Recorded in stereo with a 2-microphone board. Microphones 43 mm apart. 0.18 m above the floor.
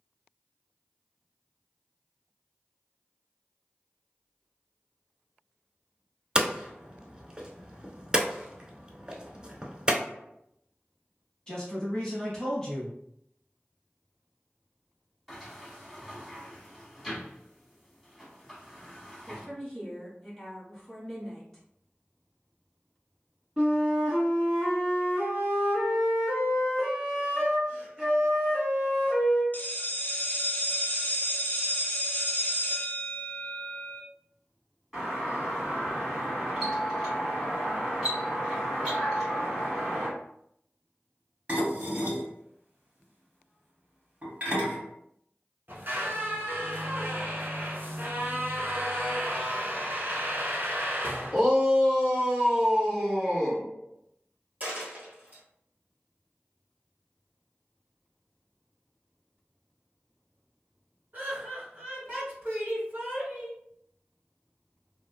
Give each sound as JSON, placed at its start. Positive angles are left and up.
{"t": 6.3, "sound": "hammering", "side_deg": -20, "distance_m": 0.6}
{"t": 11.5, "sound": "a man speaking", "side_deg": 15, "distance_m": 1.0}
{"t": 15.3, "sound": "a sliding door", "side_deg": 0, "distance_m": 0.7}
{"t": 19.3, "sound": "a woman speaking", "side_deg": 10, "distance_m": 1.4}
{"t": 23.6, "sound": "a flute", "side_deg": -5, "distance_m": 1.8}
{"t": 29.5, "sound": "a bell", "side_deg": 40, "distance_m": 0.6}
{"t": 34.9, "sound": "a doorbell", "side_deg": -5, "distance_m": 1.6}
{"t": 41.5, "sound": "dishes clattering", "side_deg": -35, "distance_m": 1.8}
{"t": 45.7, "sound": "a squeak", "side_deg": -55, "distance_m": 0.6}
{"t": 51.3, "sound": "a shout", "side_deg": -15, "distance_m": 1.4}
{"t": 54.6, "sound": "a dropped coin", "side_deg": -35, "distance_m": 1.3}
{"t": 61.1, "sound": "laughter", "side_deg": -45, "distance_m": 1.9}